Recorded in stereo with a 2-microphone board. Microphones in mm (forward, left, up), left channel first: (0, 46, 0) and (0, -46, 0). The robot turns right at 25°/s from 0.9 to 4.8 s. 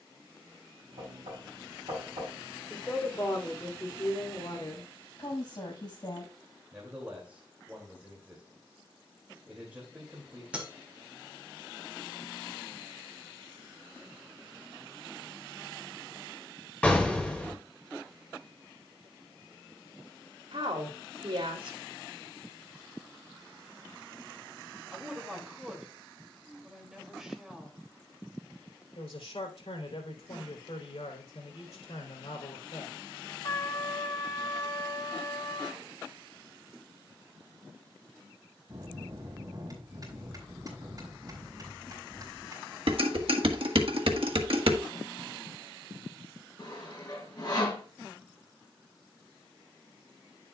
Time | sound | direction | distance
1.0 | knocking | 85° right | 6 m
2.7 | a woman speaking | 5° left | 3 m
5.2 | a woman speaking | 55° left (ahead or behind) | 5 m
6.7 | a man speaking | 15° right (ahead or behind) | 2.5 m
10.5 | breaking glass | 10° right (ahead or behind) | 3 m
16.8 | an explosion | 15° left (ahead or behind) | 1.8 m
20.5 | a woman speaking | 75° right (ahead or behind) | 2.5 m
24.9 | a woman speaking | 5° right (ahead or behind) | 2.5 m
28.9 | a man speaking | 85° left | 3 m
33.4 | a trumpet | 45° left (ahead or behind) | 0.9 m
38.7 | a bell | 40° right (ahead or behind) | 4 m
42.9 | dishes clattering | 70° right (ahead or behind) | 1.3 m
46.6 | sawing | 45° left (ahead or behind) | 3 m